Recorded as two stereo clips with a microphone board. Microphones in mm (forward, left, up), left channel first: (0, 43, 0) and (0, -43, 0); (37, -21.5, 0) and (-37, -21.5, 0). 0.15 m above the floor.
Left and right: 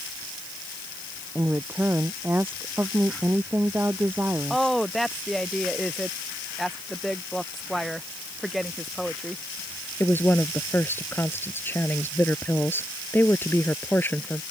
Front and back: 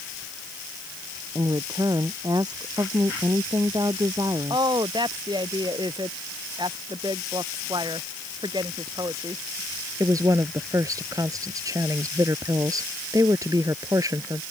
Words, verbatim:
In return, ask of me anything thou desirest. Oh, that's the idea, is it? Asked the big bluff squire, forgetting his poetry. It was one of the first of Constance Channing's bitter pills. They were to be her portion for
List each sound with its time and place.
1.4 s a woman speaking: 155° right
4.5 s a woman speaking: straight behind
10.0 s a woman speaking: 150° left